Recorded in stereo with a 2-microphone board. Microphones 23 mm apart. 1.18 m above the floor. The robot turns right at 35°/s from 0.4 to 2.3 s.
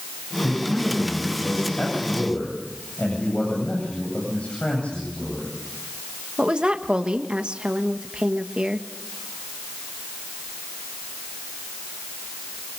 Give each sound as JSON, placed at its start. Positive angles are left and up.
{"t": 0.4, "sound": "a man speaking", "azimuth_deg": 40, "distance_m": 8.0}
{"t": 6.4, "sound": "a woman speaking", "side_deg": -50, "distance_m": 1.6}